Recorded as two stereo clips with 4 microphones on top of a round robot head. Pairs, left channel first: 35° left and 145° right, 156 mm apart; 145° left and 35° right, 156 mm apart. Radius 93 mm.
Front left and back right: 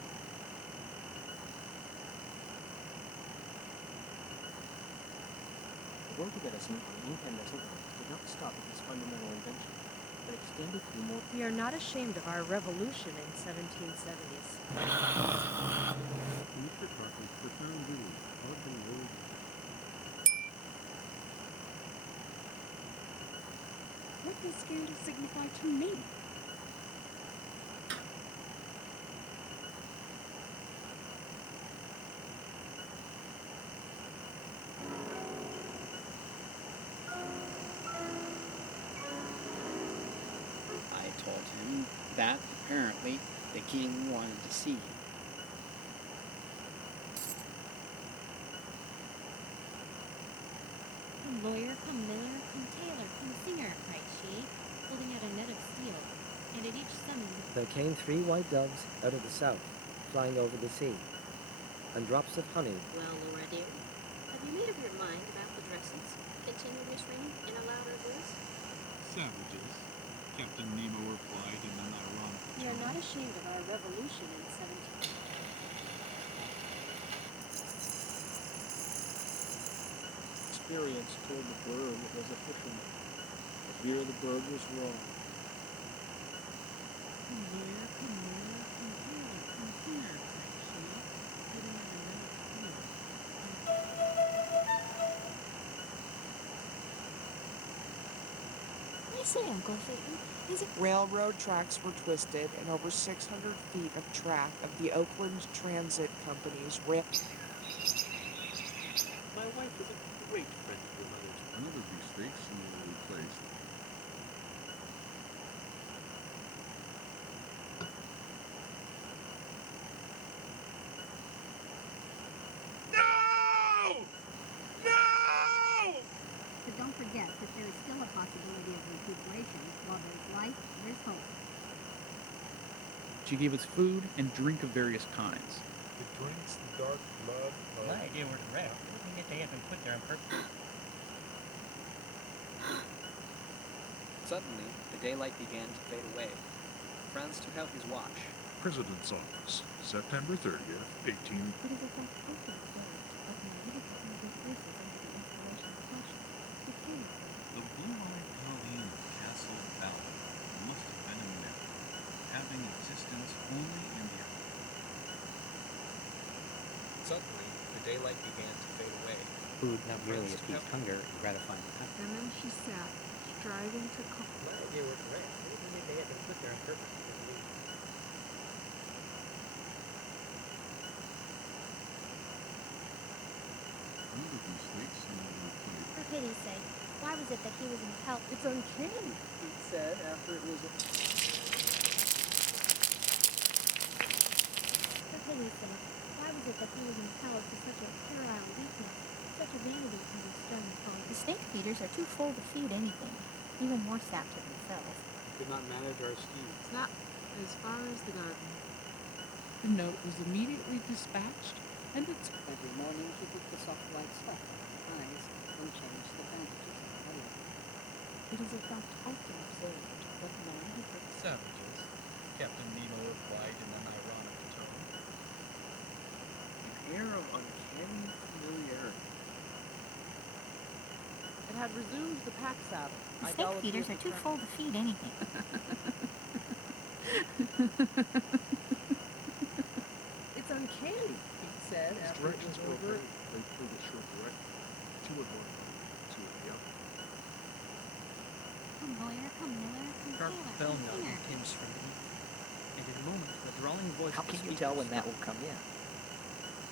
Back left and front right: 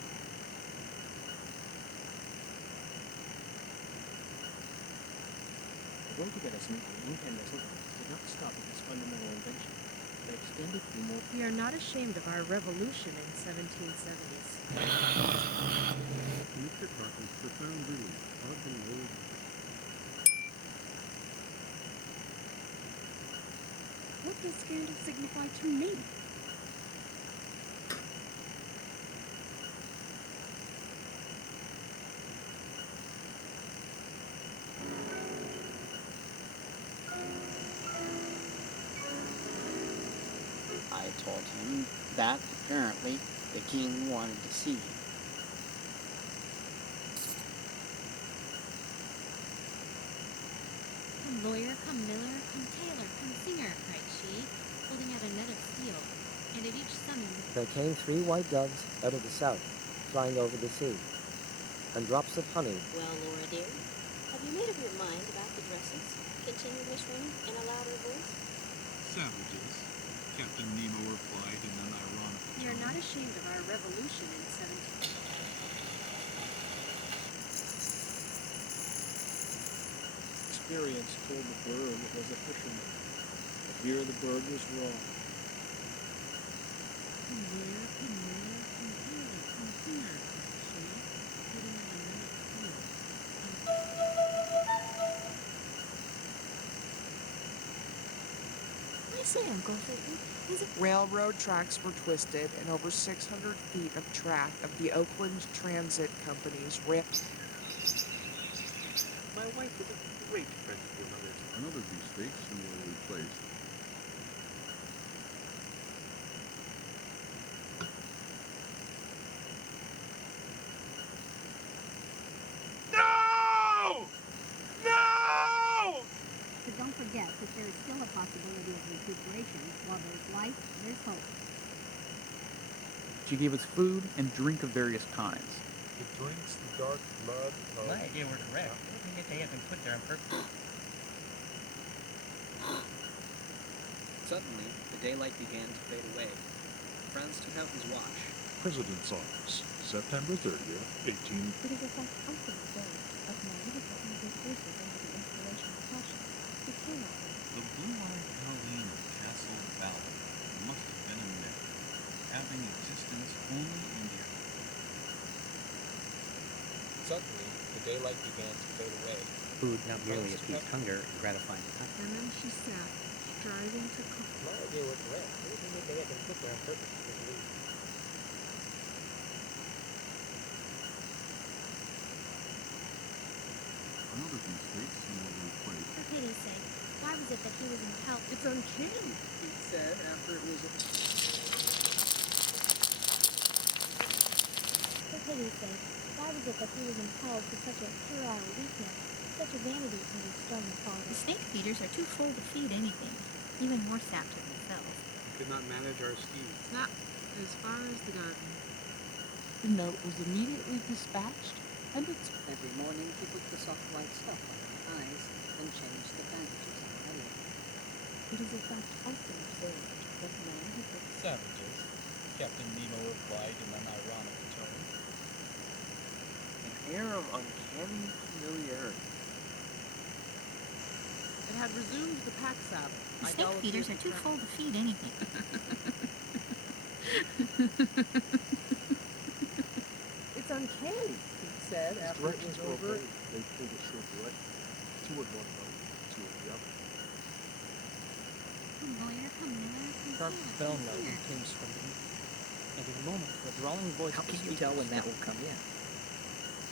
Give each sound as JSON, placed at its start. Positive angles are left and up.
{"t": 6.1, "sound": "a man speaking", "azimuth_deg": 105}
{"t": 11.3, "sound": "a woman speaking", "azimuth_deg": -50}
{"t": 14.7, "sound": "snoring", "azimuth_deg": -70}
{"t": 16.6, "sound": "a man speaking", "azimuth_deg": -5}
{"t": 20.3, "sound": "a bell", "azimuth_deg": 180}
{"t": 24.2, "sound": "a woman speaking", "azimuth_deg": -5}
{"t": 27.9, "sound": "a clap", "azimuth_deg": -145}
{"t": 34.8, "sound": "a piano", "azimuth_deg": -65}
{"t": 40.9, "sound": "a man speaking", "azimuth_deg": -100}
{"t": 47.2, "sound": "a dropped coin", "azimuth_deg": -100}
{"t": 51.2, "sound": "a woman speaking", "azimuth_deg": 170}
{"t": 57.5, "sound": "a man speaking", "azimuth_deg": -105}
{"t": 62.9, "sound": "a woman speaking", "azimuth_deg": -165}
{"t": 69.0, "sound": "a man speaking", "azimuth_deg": 170}
{"t": 72.6, "sound": "a woman speaking", "azimuth_deg": 160}
{"t": 75.0, "sound": "a blender", "azimuth_deg": -90}
{"t": 77.4, "sound": "a rattle", "azimuth_deg": -165}
{"t": 80.5, "sound": "a man speaking", "azimuth_deg": 95}
{"t": 87.3, "sound": "a woman speaking", "azimuth_deg": 180}
{"t": 93.7, "sound": "a violin", "azimuth_deg": 80}
{"t": 99.1, "sound": "a woman speaking", "azimuth_deg": -20}
{"t": 100.8, "sound": "a woman speaking", "azimuth_deg": 170}
{"t": 107.1, "sound": "a bird", "azimuth_deg": -110}
{"t": 109.3, "sound": "a man speaking", "azimuth_deg": -5}
{"t": 111.5, "sound": "a man speaking", "azimuth_deg": -135}
{"t": 117.8, "sound": "tapping", "azimuth_deg": -30}
{"t": 122.9, "sound": "a scream", "azimuth_deg": -120}
{"t": 126.7, "sound": "a woman speaking", "azimuth_deg": 5}
{"t": 133.3, "sound": "a man speaking", "azimuth_deg": -110}
{"t": 136.0, "sound": "a man speaking", "azimuth_deg": -95}
{"t": 137.8, "sound": "a man speaking", "azimuth_deg": 175}
{"t": 140.3, "sound": "a gasp", "azimuth_deg": -160}
{"t": 144.2, "sound": "a man speaking", "azimuth_deg": -50}
{"t": 148.6, "sound": "a man speaking", "azimuth_deg": 20}
{"t": 151.6, "sound": "a woman speaking", "azimuth_deg": -160}
{"t": 157.5, "sound": "a man speaking", "azimuth_deg": 0}
{"t": 167.0, "sound": "a man speaking", "azimuth_deg": 15}
{"t": 169.6, "sound": "a man speaking", "azimuth_deg": -10}
{"t": 172.0, "sound": "a woman speaking", "azimuth_deg": -65}
{"t": 174.3, "sound": "a man speaking", "azimuth_deg": -165}
{"t": 184.1, "sound": "a man speaking", "azimuth_deg": -110}
{"t": 186.0, "sound": "a woman speaking", "azimuth_deg": 130}
{"t": 188.3, "sound": "a woman speaking", "azimuth_deg": 145}
{"t": 190.8, "sound": "frying", "azimuth_deg": -160}
{"t": 195.1, "sound": "a woman speaking", "azimuth_deg": 20}
{"t": 201.1, "sound": "a woman speaking", "azimuth_deg": 145}
{"t": 205.2, "sound": "a man speaking", "azimuth_deg": -25}
{"t": 206.6, "sound": "a woman speaking", "azimuth_deg": -35}
{"t": 209.6, "sound": "a woman speaking", "azimuth_deg": 75}
{"t": 212.5, "sound": "a man speaking", "azimuth_deg": -10}
{"t": 218.3, "sound": "a woman speaking", "azimuth_deg": 95}
{"t": 221.1, "sound": "a man speaking", "azimuth_deg": -165}
{"t": 226.6, "sound": "a man speaking", "azimuth_deg": 50}
{"t": 231.5, "sound": "a woman speaking", "azimuth_deg": 135}
{"t": 233.2, "sound": "a woman speaking", "azimuth_deg": -45}
{"t": 235.2, "sound": "laughter", "azimuth_deg": 145}
{"t": 240.3, "sound": "a woman speaking", "azimuth_deg": 70}
{"t": 242.0, "sound": "a man speaking", "azimuth_deg": 25}
{"t": 248.8, "sound": "a woman speaking", "azimuth_deg": -60}
{"t": 250.2, "sound": "a man speaking", "azimuth_deg": 25}
{"t": 254.1, "sound": "a man speaking", "azimuth_deg": -60}